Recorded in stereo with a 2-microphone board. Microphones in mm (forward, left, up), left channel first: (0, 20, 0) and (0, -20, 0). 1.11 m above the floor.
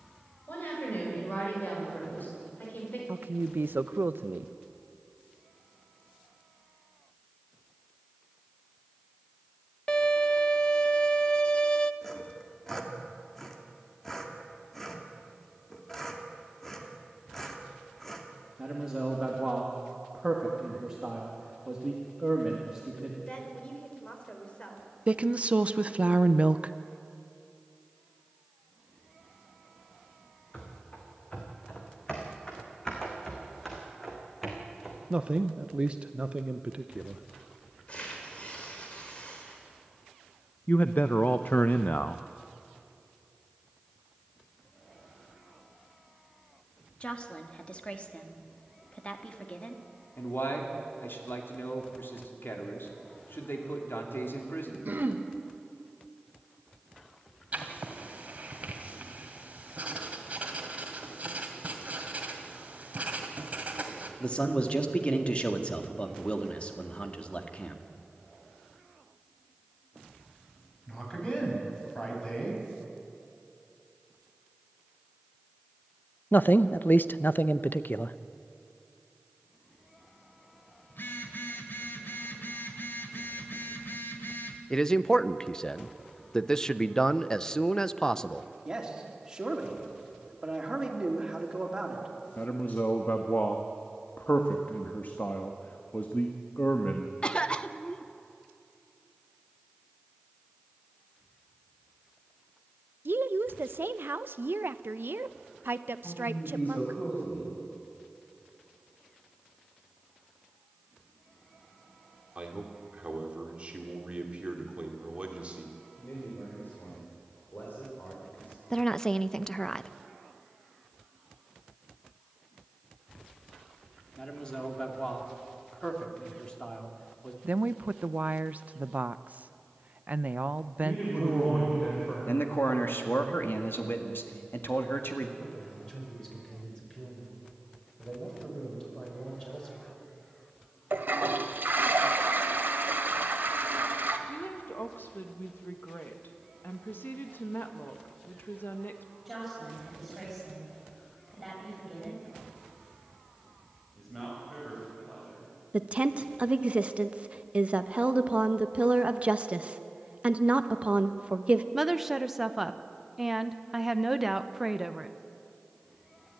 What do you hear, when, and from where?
0.5 s a woman speaking: 55° left (ahead or behind), 6 m; by 3.0 s 60° left (ahead or behind), 4.5 m
3.1 s a man speaking: 70° right (ahead or behind), 0.6 m
9.9 s a violin: 30° left (ahead or behind), 0.8 m
12.0 s sawing: 10° left (ahead or behind), 2 m
18.6 s a man speaking: 20° right (ahead or behind), 2.5 m
23.2 s a woman speaking: 30° left (ahead or behind), 3.5 m
25.1 s a woman speaking: 35° right (ahead or behind), 0.7 m
30.5 s running footsteps: 40° left (ahead or behind), 4.5 m; by 35.0 s 5° right (ahead or behind), 4 m
35.1 s a man speaking: 30° right (ahead or behind), 0.8 m
37.9 s tearing paper: 35° left (ahead or behind), 4 m
40.7 s a man speaking: 55° left (ahead or behind), 0.5 m
47.0 s a woman speaking: 30° left (ahead or behind), 1.9 m
50.2 s a man speaking: 80° left, 3 m
54.9 s throat clearing: 60° right (ahead or behind), 1.5 m
57.5 s writing: 45° right (ahead or behind), 2.5 m
64.2 s a man speaking: 30° left (ahead or behind), 1.9 m
70.9 s a man speaking: 30° left (ahead or behind), 7 m
76.3 s a man speaking: 65° left (ahead or behind), 0.6 m
80.9 s a phone buzzing: 70° left (ahead or behind), 1.8 m
84.7 s a man speaking: 20° left (ahead or behind), 0.7 m
88.7 s a man speaking: 15° right (ahead or behind), 3 m
92.4 s a man speaking: 55° left (ahead or behind), 1.3 m
97.2 s a cough: 30° left (ahead or behind), 0.9 m
103.0 s a woman speaking: 75° right (ahead or behind), 0.7 m
106.0 s a man speaking: 55° left (ahead or behind), 8.5 m
112.3 s a man speaking: 35° right (ahead or behind), 2.5 m
116.0 s a man speaking: 65° left (ahead or behind), 3.5 m
118.7 s a woman speaking: 15° left (ahead or behind), 0.6 m
124.2 s a man speaking: 25° left (ahead or behind), 3 m
127.4 s a woman speaking: 45° right (ahead or behind), 0.5 m
130.8 s a man speaking: 20° left (ahead or behind), 4.5 m
132.3 s a man speaking: 80° left, 1.9 m
135.4 s a man speaking: 25° left (ahead or behind), 6 m
140.9 s a toilet flushing: 65° right (ahead or behind), 1.7 m
144.3 s a woman speaking: 70° left (ahead or behind), 1.7 m
149.2 s a woman speaking: centre (ahead or behind), 5 m
153.9 s a man speaking: centre (ahead or behind), 7 m
155.7 s a woman speaking: 35° right (ahead or behind), 1.0 m
161.7 s a woman speaking: 10° right (ahead or behind), 0.9 m